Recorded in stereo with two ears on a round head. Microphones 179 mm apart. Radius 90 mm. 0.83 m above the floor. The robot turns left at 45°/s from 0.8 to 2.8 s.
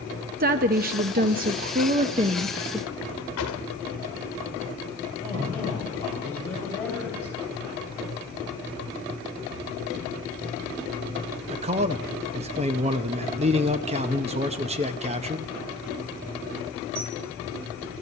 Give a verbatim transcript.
Sad that he should have done such cruel things. I caught him, exclaimed one of the men, leading up Calhoun's horse, which he had captured.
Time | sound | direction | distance
0.4 | a woman speaking | 75° right | 0.5 m
3.0 | a drawer | 85° left | 1.0 m
5.2 | a man speaking | 10° left (ahead or behind) | 5 m
11.5 | a man speaking | 30° right (ahead or behind) | 0.7 m
16.9 | a dropped coin | 85° right | 5 m